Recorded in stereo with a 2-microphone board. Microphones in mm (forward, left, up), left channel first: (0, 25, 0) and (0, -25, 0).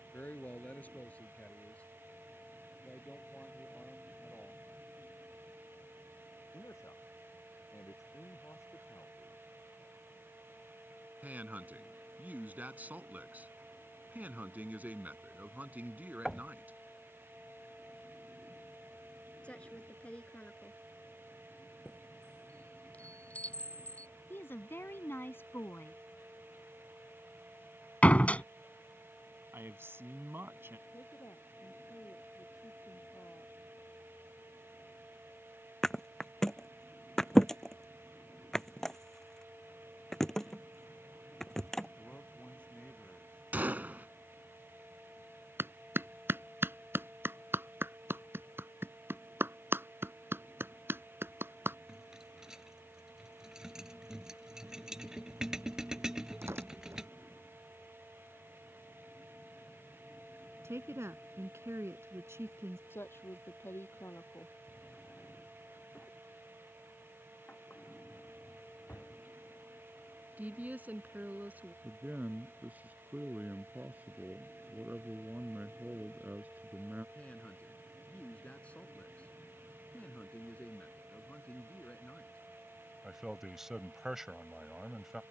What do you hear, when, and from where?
0.1 s a man speaking: 35° left (ahead or behind); by 4.6 s 20° left (ahead or behind)
6.5 s a man speaking: 80° left
11.2 s a man speaking: 35° right (ahead or behind)
16.2 s knocking: centre (ahead or behind)
19.4 s a woman speaking: 25° left (ahead or behind)
21.9 s a chime: 30° left (ahead or behind)
24.3 s a woman speaking: 50° left (ahead or behind)
28.0 s a door slam: 30° left (ahead or behind)
29.5 s a man speaking: 55° right (ahead or behind)
30.9 s a woman speaking: 85° left
35.8 s a thud: 10° left (ahead or behind)
42.0 s a man speaking: 25° left (ahead or behind)
43.5 s a gunshot: 40° right (ahead or behind)
45.6 s a clap: 55° right (ahead or behind)
51.9 s a rattle: 10° right (ahead or behind)
56.4 s tearing paper: 65° right (ahead or behind)
60.6 s a woman speaking: 65° right (ahead or behind)
62.9 s a woman speaking: 50° left (ahead or behind)
64.7 s a drawer: 35° left (ahead or behind)
70.4 s a woman speaking: 35° right (ahead or behind)
71.8 s a man speaking: 35° right (ahead or behind)
77.2 s a man speaking: 30° left (ahead or behind)
83.0 s a man speaking: 5° right (ahead or behind)